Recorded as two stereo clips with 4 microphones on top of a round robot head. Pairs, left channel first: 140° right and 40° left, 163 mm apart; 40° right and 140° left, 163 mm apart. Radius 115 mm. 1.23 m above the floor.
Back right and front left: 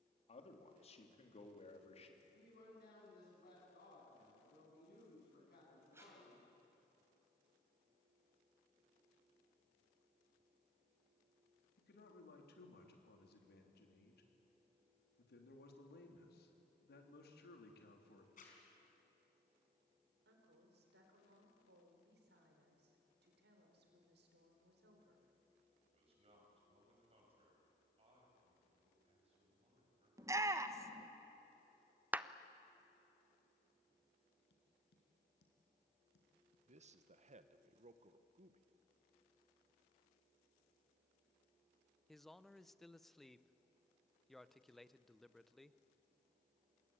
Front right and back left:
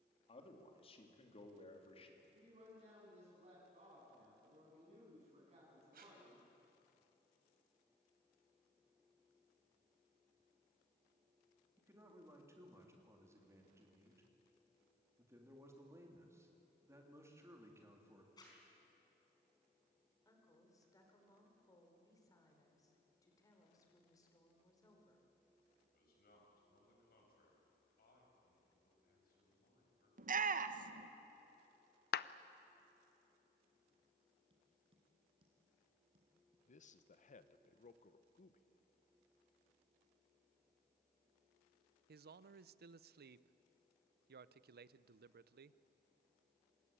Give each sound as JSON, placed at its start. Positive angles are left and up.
{"t": 0.3, "sound": "a man speaking", "azimuth_deg": -90, "distance_m": 2.5}
{"t": 2.2, "sound": "a man speaking", "azimuth_deg": -170, "distance_m": 9.5}
{"t": 5.9, "sound": "tape being pulled", "azimuth_deg": 115, "distance_m": 3.0}
{"t": 11.8, "sound": "a man speaking", "azimuth_deg": -145, "distance_m": 3.5}
{"t": 18.4, "sound": "a zipper", "azimuth_deg": -105, "distance_m": 5.0}
{"t": 20.2, "sound": "a woman speaking", "azimuth_deg": 30, "distance_m": 4.5}
{"t": 25.9, "sound": "a man speaking", "azimuth_deg": -15, "distance_m": 7.5}
{"t": 30.2, "sound": "a shout", "azimuth_deg": 110, "distance_m": 1.3}
{"t": 32.1, "sound": "a clap", "azimuth_deg": -40, "distance_m": 0.7}
{"t": 34.5, "sound": "tapping", "azimuth_deg": -160, "distance_m": 4.0}
{"t": 36.7, "sound": "a man speaking", "azimuth_deg": -5, "distance_m": 1.2}
{"t": 42.1, "sound": "a man speaking", "azimuth_deg": 130, "distance_m": 0.6}